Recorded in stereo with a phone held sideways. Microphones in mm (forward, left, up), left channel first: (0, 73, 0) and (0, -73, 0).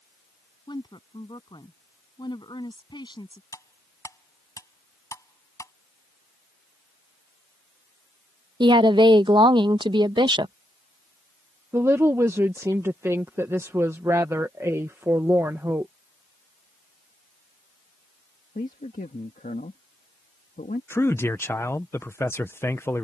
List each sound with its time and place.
0.7 s a woman speaking: 30° left (ahead or behind)
3.5 s cutlery clinking: 20° left (ahead or behind)
8.6 s a woman speaking: 30° right (ahead or behind)
11.7 s a woman speaking: 20° right (ahead or behind)
18.6 s a man speaking: 65° left (ahead or behind)
20.9 s a man speaking: 15° left (ahead or behind)